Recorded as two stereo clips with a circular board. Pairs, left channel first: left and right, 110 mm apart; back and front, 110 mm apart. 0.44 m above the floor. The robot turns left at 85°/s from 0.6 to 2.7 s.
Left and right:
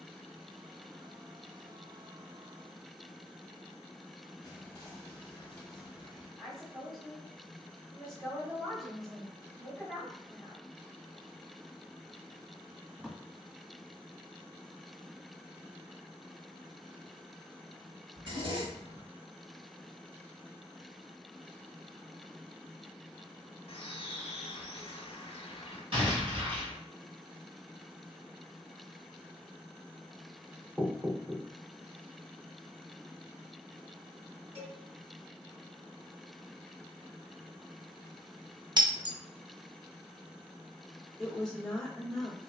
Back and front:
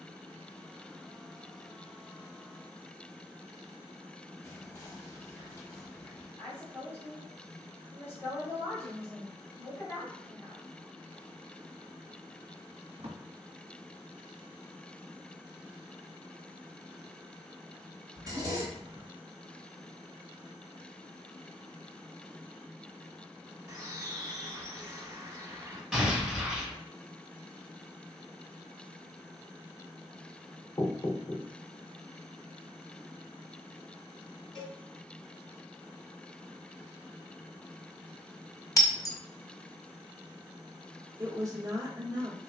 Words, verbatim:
I suppose we must go to the lodgings and take a bath now. It was not enough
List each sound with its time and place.
4.4 s whispering: 150° left, 1.2 m
6.4 s a woman speaking: 175° left, 1.4 m
13.0 s a drawer: 10° right, 1.4 m
18.1 s a zipper: 55° right, 1.3 m
23.7 s a bird: 60° left, 0.7 m
25.9 s an explosion: 85° right, 2 m
30.8 s knocking: 145° right, 1.3 m
34.5 s a cowbell: 95° right, 2 m
38.8 s breaking glass: 125° right, 0.5 m
41.2 s a woman speaking: 5° left, 1.2 m